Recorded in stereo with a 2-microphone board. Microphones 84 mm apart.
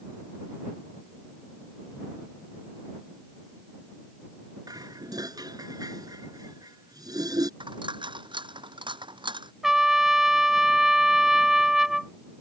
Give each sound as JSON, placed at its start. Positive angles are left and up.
{"t": 4.7, "sound": "dishes clattering", "side_deg": -50}
{"t": 7.6, "sound": "a dropped coin", "side_deg": -70}
{"t": 9.6, "sound": "a trumpet", "side_deg": -5}